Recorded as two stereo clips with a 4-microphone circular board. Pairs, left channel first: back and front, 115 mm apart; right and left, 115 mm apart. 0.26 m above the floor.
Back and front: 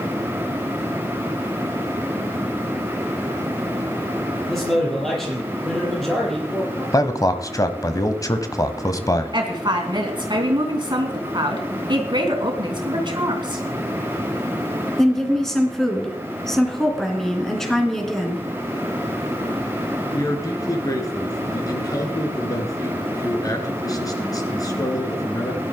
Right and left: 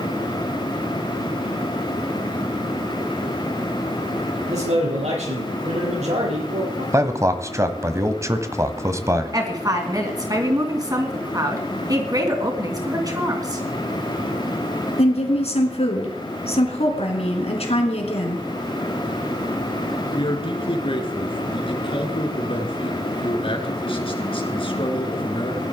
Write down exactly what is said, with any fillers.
This vote of election printed a majority. Five o'clock struck by the old church clock close by. Every five minutes, by removing some of the crowd, gave greater openings for her charms. Then give me some food, some hope, I mean, and try me again. We are deeply grateful for the incalculable benefit of your active persistence in the struggle of America.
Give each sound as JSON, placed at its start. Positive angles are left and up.
{"t": 4.5, "sound": "a man speaking", "azimuth_deg": 95, "distance_m": 6.5}
{"t": 6.9, "sound": "a man speaking", "azimuth_deg": 140, "distance_m": 1.2}
{"t": 9.3, "sound": "a woman speaking", "azimuth_deg": 40, "distance_m": 3.0}
{"t": 15.0, "sound": "a woman speaking", "azimuth_deg": -95, "distance_m": 3.0}
{"t": 20.1, "sound": "a man speaking", "azimuth_deg": -125, "distance_m": 3.0}